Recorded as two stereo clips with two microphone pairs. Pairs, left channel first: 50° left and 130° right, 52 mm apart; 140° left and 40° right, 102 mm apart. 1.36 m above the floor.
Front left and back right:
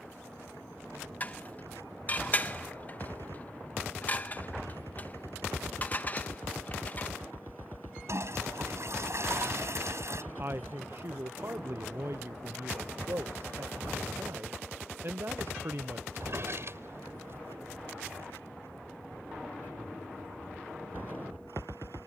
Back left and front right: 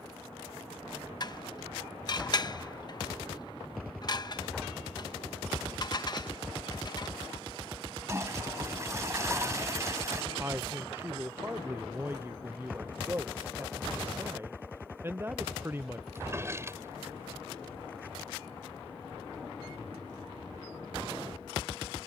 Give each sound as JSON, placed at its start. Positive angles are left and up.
{"t": 1.2, "sound": "dishes clattering", "azimuth_deg": 100}
{"t": 8.1, "sound": "a toilet flushing", "azimuth_deg": -100}
{"t": 10.4, "sound": "a woman speaking", "azimuth_deg": -100}
{"t": 16.1, "sound": "a drawer", "azimuth_deg": -100}